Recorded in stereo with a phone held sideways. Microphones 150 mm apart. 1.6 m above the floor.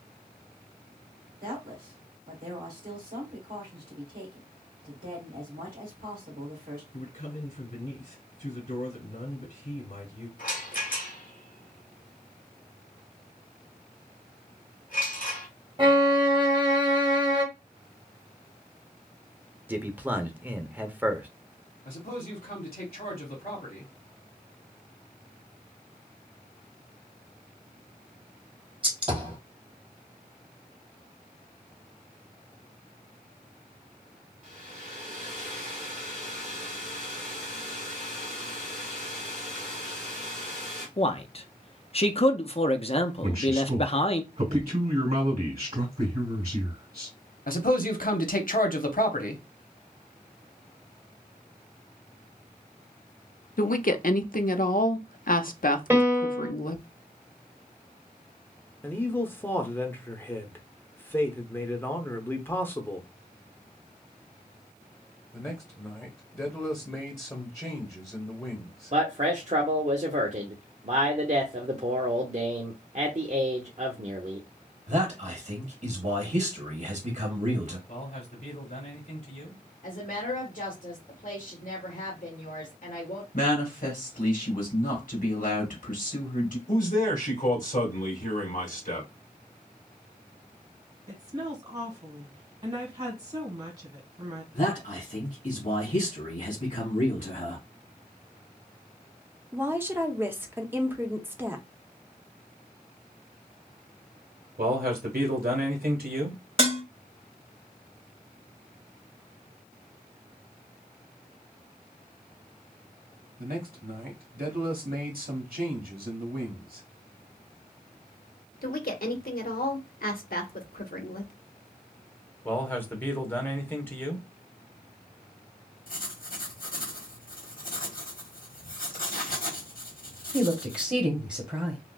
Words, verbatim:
Doubtless, but there are still some precautions to be taken to deaden as much as possible the first... He would come in from beneath, through the door that none but he might use. Dippy plunged in head first. I suppose you've come to take charge of the property. Quite. She could, for example, when be left spoke, behind. A peculiar melody struck the hearer's ears. I suppose you've come to take charge of the property. Did we get anything at all? Asked Beth with quivering lip. An evil thought had entered her head. Fate had made it honorably possible. The next night, Daedalus made some changes in the wings. But fresh trouble was averted by the death of the poor old dame at the age of nearly... That, I think, is why history has become real to... Well, has the beetle done anything to you? As a matter of justice, the place should never have been yours, and I won't... Manifestly, she was not to be allowed to pursue her... Who's there? She called suddenly, hearing my step. It smells awfully, and I've had so much of it for my... That, I think, is why history has become real to her. Why should I risk an imprudent step? Well, has the beetle done anything to you? The next night, Daedalus made some changes in the wings. Did we get anything at all? Asked Beth with quivering lip. Well, has the beetle done anything to you? He looked exceedingly surprised.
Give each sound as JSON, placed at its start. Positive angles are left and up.
{"t": 1.4, "sound": "a woman speaking", "side_deg": -75, "distance_m": 2.0}
{"t": 6.9, "sound": "a man speaking", "side_deg": 55, "distance_m": 3.5}
{"t": 10.4, "sound": "a rattle", "side_deg": 60, "distance_m": 1.5}
{"t": 15.8, "sound": "a violin", "side_deg": -30, "distance_m": 0.9}
{"t": 19.7, "sound": "a man speaking", "side_deg": -10, "distance_m": 0.8}
{"t": 21.9, "sound": "a man speaking", "side_deg": 75, "distance_m": 2.5}
{"t": 28.8, "sound": "a gunshot", "side_deg": -35, "distance_m": 1.2}
{"t": 34.4, "sound": "a hair dryer", "side_deg": -55, "distance_m": 2.0}
{"t": 41.0, "sound": "a man speaking", "side_deg": 40, "distance_m": 0.6}
{"t": 43.2, "sound": "a man speaking", "side_deg": -75, "distance_m": 2.0}
{"t": 47.5, "sound": "a man speaking", "side_deg": 65, "distance_m": 0.9}
{"t": 53.6, "sound": "a woman speaking", "side_deg": 65, "distance_m": 0.6}
{"t": 55.9, "sound": "a piano", "side_deg": -15, "distance_m": 1.5}
{"t": 58.8, "sound": "a man speaking", "side_deg": 15, "distance_m": 0.9}
{"t": 65.3, "sound": "a man speaking", "side_deg": 20, "distance_m": 1.1}
{"t": 68.9, "sound": "a man speaking", "side_deg": -50, "distance_m": 0.8}
{"t": 74.9, "sound": "a man speaking", "side_deg": -50, "distance_m": 1.1}
{"t": 77.9, "sound": "a man speaking", "side_deg": 50, "distance_m": 3.0}
{"t": 79.8, "sound": "a woman speaking", "side_deg": 60, "distance_m": 1.4}
{"t": 83.3, "sound": "a woman speaking", "side_deg": 65, "distance_m": 3.0}
{"t": 86.7, "sound": "a man speaking", "side_deg": 60, "distance_m": 2.5}
{"t": 91.1, "sound": "a woman speaking", "side_deg": -45, "distance_m": 1.5}
{"t": 94.5, "sound": "a man speaking", "side_deg": 55, "distance_m": 2.5}
{"t": 99.5, "sound": "a woman speaking", "side_deg": -15, "distance_m": 0.8}
{"t": 104.6, "sound": "a man speaking", "side_deg": -85, "distance_m": 1.4}
{"t": 106.6, "sound": "dishes clattering", "side_deg": -40, "distance_m": 1.7}
{"t": 113.4, "sound": "a man speaking", "side_deg": -75, "distance_m": 1.2}
{"t": 118.6, "sound": "a woman speaking", "side_deg": 75, "distance_m": 1.1}
{"t": 122.5, "sound": "a man speaking", "side_deg": 15, "distance_m": 1.1}
{"t": 125.9, "sound": "writing", "side_deg": 70, "distance_m": 1.2}
{"t": 130.3, "sound": "a woman speaking", "side_deg": -30, "distance_m": 0.9}